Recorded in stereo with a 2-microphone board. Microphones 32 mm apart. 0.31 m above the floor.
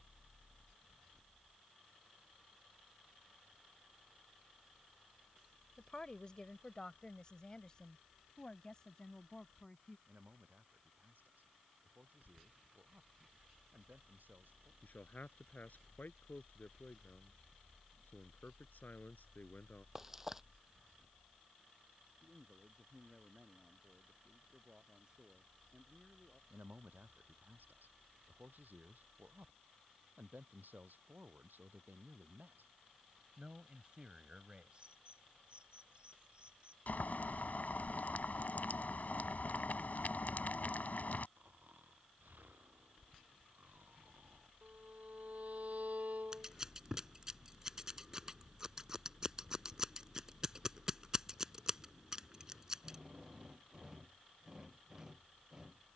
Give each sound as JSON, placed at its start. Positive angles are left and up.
{"t": 5.8, "sound": "a woman speaking", "side_deg": 25}
{"t": 10.1, "sound": "a man speaking", "side_deg": -75}
{"t": 14.8, "sound": "a man speaking", "side_deg": 65}
{"t": 19.9, "sound": "frying", "side_deg": -15}
{"t": 22.2, "sound": "a man speaking", "side_deg": -25}
{"t": 26.5, "sound": "a man speaking", "side_deg": -85}
{"t": 33.4, "sound": "a man speaking", "side_deg": -35}
{"t": 34.8, "sound": "a bird", "side_deg": -40}
{"t": 36.9, "sound": "boiling", "side_deg": 60}
{"t": 41.4, "sound": "snoring", "side_deg": -70}
{"t": 44.6, "sound": "a violin", "side_deg": -55}
{"t": 46.3, "sound": "scissors", "side_deg": -20}
{"t": 52.8, "sound": "a drill", "side_deg": -20}